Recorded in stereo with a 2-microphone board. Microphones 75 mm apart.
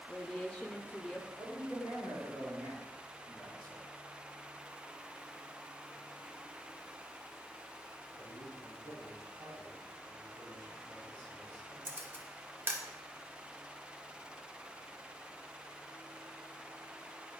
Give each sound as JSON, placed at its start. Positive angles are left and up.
{"t": 0.1, "sound": "a woman speaking", "side_deg": 5, "distance_m": 0.7}
{"t": 1.4, "sound": "a man speaking", "side_deg": -85, "distance_m": 3.5}
{"t": 8.1, "sound": "a man speaking", "side_deg": -50, "distance_m": 4.0}
{"t": 11.9, "sound": "a camera shutter", "side_deg": -30, "distance_m": 1.0}